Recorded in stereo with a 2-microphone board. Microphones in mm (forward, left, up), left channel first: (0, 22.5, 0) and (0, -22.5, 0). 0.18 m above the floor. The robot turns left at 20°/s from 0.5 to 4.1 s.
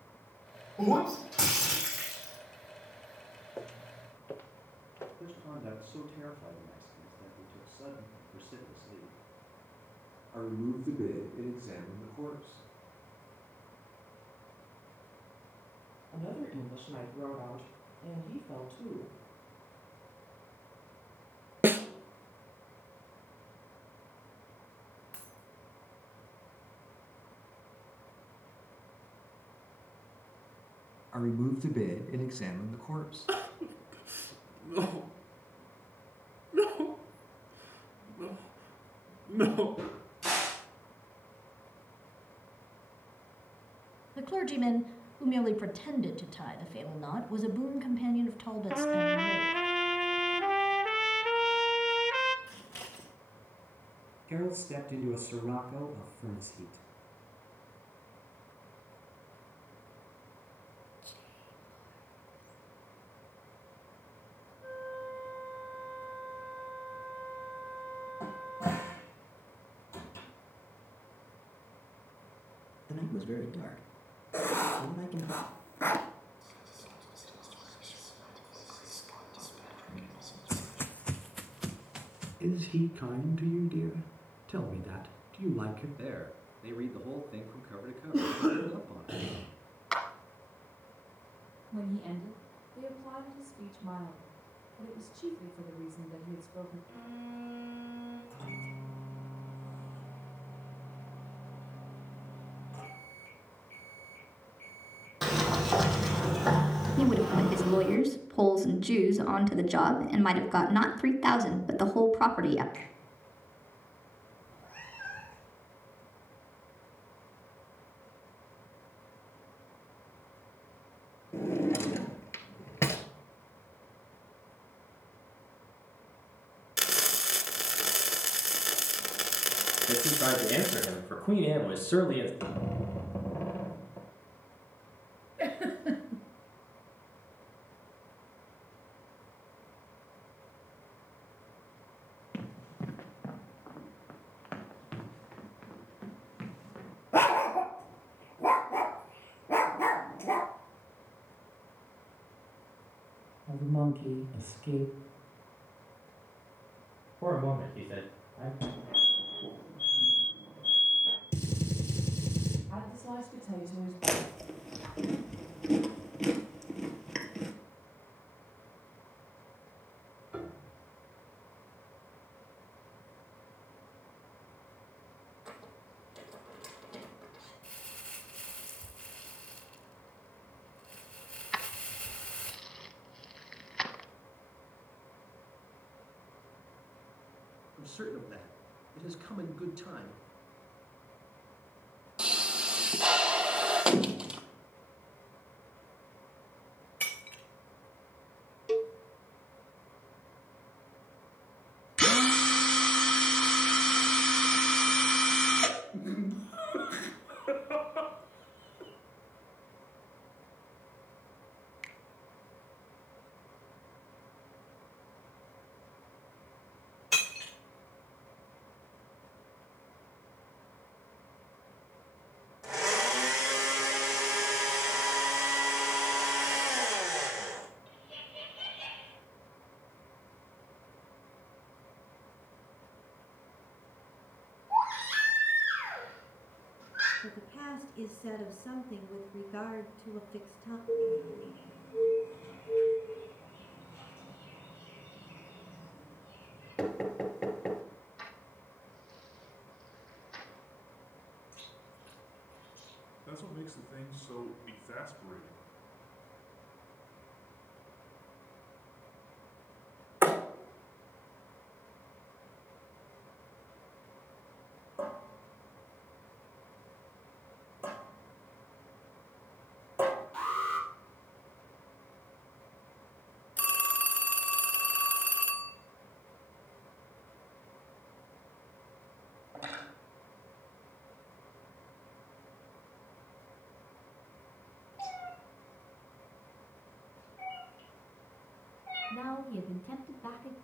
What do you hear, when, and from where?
0.8 s breaking glass: 25° left, 6 m; by 2.4 s 10° right, 6 m
3.6 s footsteps: 5° left (ahead or behind), 0.6 m; by 5.1 s 70° left (ahead or behind), 1.7 m
5.2 s a man speaking: 35° right (ahead or behind), 3.5 m
10.3 s a man speaking: 30° right (ahead or behind), 3.5 m
16.1 s a woman speaking: 30° left (ahead or behind), 4.5 m
21.6 s a snare drum: 50° right (ahead or behind), 0.9 m
25.1 s a dropped coin: 25° left (ahead or behind), 2.5 m
31.1 s a man speaking: 20° left (ahead or behind), 1.0 m
33.3 s crying: 55° right (ahead or behind), 1.3 m
39.8 s a crack: 5° left (ahead or behind), 5.5 m
44.2 s a woman speaking: 20° left (ahead or behind), 1.2 m
48.7 s a trumpet: 10° right (ahead or behind), 0.6 m
52.5 s scissors: 65° left (ahead or behind), 3 m
54.3 s a man speaking: 50° right (ahead or behind), 3.5 m
61.0 s whispering: 40° left (ahead or behind), 1.4 m
64.6 s a flute: 5° left (ahead or behind), 2.5 m
68.2 s a cupboard door: 80° left, 2 m
72.9 s a man speaking: 65° left (ahead or behind), 3 m
74.3 s writing: 55° left (ahead or behind), 1.2 m
76.4 s whispering: 5° right (ahead or behind), 1.7 m
79.9 s footsteps: 55° left (ahead or behind), 1.4 m; by 82.3 s 20° right (ahead or behind), 2.5 m
82.4 s a man speaking: 35° right (ahead or behind), 1.9 m
86.0 s a man speaking: 30° right (ahead or behind), 1.7 m
88.1 s a cough: 25° right (ahead or behind), 5.5 m
89.9 s a clap: 20° left (ahead or behind), 2.5 m
91.7 s a woman speaking: 5° left (ahead or behind), 6.5 m
96.9 s a violin: 55° right (ahead or behind), 4.5 m
98.3 s a microwave: 45° left (ahead or behind), 5.5 m
105.2 s a sliding door: centre (ahead or behind), 2 m
107.0 s a woman speaking: 5° left (ahead or behind), 1.3 m
112.7 s a finger snap: 20° left (ahead or behind), 6 m
114.4 s a cat meowing: 35° left (ahead or behind), 1.4 m
121.3 s a drawer: 75° left (ahead or behind), 1.0 m
126.8 s frying: 5° right (ahead or behind), 1.1 m
129.9 s a man speaking: 55° left (ahead or behind), 3 m
132.4 s a squeak: 75° left (ahead or behind), 1.7 m
135.4 s a giggle: 25° right (ahead or behind), 1.8 m
142.3 s running footsteps: 55° left (ahead or behind), 1.9 m; by 146.9 s centre (ahead or behind), 4.5 m
147.1 s a dog barking: 60° left (ahead or behind), 0.9 m
153.5 s a woman speaking: 45° right (ahead or behind), 4 m
157.2 s a man speaking: 10° right (ahead or behind), 3 m
158.6 s a fire alarm: 50° left (ahead or behind), 6 m
161.3 s a gunshot: 70° left (ahead or behind), 1.7 m
162.7 s a woman speaking: 20° left (ahead or behind), 5.5 m
164.0 s chewing: 5° left (ahead or behind), 1.5 m
170.3 s a piano: 25° right (ahead or behind), 1.2 m
175.4 s a squeak: 15° right (ahead or behind), 3 m
177.6 s crumpling: 35° left (ahead or behind), 3.5 m
181.5 s keys jangling: 10° left (ahead or behind), 0.7 m
187.8 s a man speaking: 20° right (ahead or behind), 2 m
192.2 s a pop: 20° right (ahead or behind), 0.9 m
197.0 s breaking glass: 45° left (ahead or behind), 1.7 m
198.7 s a cowbell: centre (ahead or behind), 0.5 m
202.0 s a drill: 15° left (ahead or behind), 1.2 m
205.9 s laughter: 60° left (ahead or behind), 2.5 m
211.8 s a finger snap: 10° left (ahead or behind), 0.9 m
217.1 s breaking glass: 5° right (ahead or behind), 7.5 m
222.6 s a blender: 10° right (ahead or behind), 3.5 m
227.9 s laughter: 5° right (ahead or behind), 5.5 m
234.7 s a baby crying: 35° right (ahead or behind), 5.5 m
237.2 s a woman speaking: 50° left (ahead or behind), 2.5 m
240.9 s a bird: 60° left (ahead or behind), 4 m
246.8 s knocking: 20° left (ahead or behind), 1.9 m
248.2 s keys jangling: 10° left (ahead or behind), 5 m
251.5 s chewing: 45° left (ahead or behind), 6.5 m
253.3 s a man speaking: 55° left (ahead or behind), 3 m
260.2 s a thud: 50° right (ahead or behind), 2.5 m
265.0 s a cupboard door: 55° right (ahead or behind), 6 m
270.3 s an alarm: 25° left (ahead or behind), 4.5 m
273.6 s a phone ringing: 40° left (ahead or behind), 1.6 m
279.6 s cutlery clinking: 50° right (ahead or behind), 3.5 m
285.0 s a cat meowing: 75° left (ahead or behind), 4 m
289.1 s a woman speaking: 45° left (ahead or behind), 1.7 m